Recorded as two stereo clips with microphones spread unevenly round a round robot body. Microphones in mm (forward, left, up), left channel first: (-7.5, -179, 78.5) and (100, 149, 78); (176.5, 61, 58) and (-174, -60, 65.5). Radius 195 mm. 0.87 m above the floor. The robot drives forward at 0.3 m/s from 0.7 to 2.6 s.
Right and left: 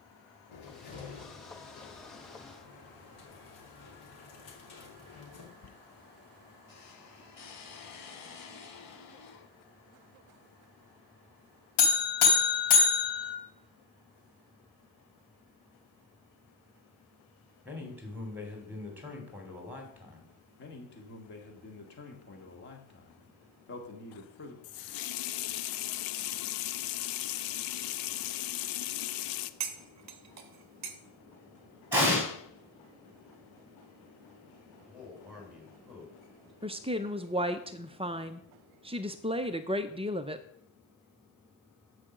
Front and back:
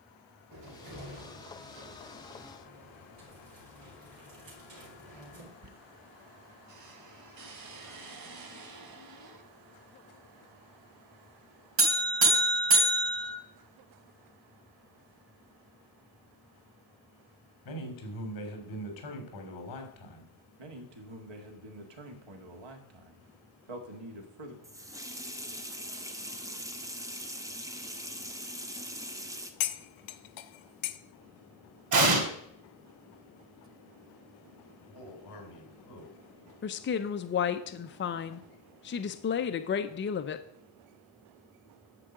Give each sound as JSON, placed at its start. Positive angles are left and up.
{"t": 0.5, "sound": "a cupboard door", "azimuth_deg": -120, "distance_m": 3.0}
{"t": 5.6, "sound": "a squeak", "azimuth_deg": -140, "distance_m": 0.9}
{"t": 11.8, "sound": "a buzzer", "azimuth_deg": -105, "distance_m": 3.0}
{"t": 17.6, "sound": "a man speaking", "azimuth_deg": -15, "distance_m": 3.0}
{"t": 20.6, "sound": "a man speaking", "azimuth_deg": -170, "distance_m": 1.9}
{"t": 24.6, "sound": "a running tap", "azimuth_deg": -80, "distance_m": 0.7}
{"t": 29.6, "sound": "cutlery clinking", "azimuth_deg": 25, "distance_m": 0.8}
{"t": 31.9, "sound": "an explosion", "azimuth_deg": 155, "distance_m": 2.5}
{"t": 34.8, "sound": "a man speaking", "azimuth_deg": -15, "distance_m": 4.5}
{"t": 36.6, "sound": "a woman speaking", "azimuth_deg": 15, "distance_m": 0.6}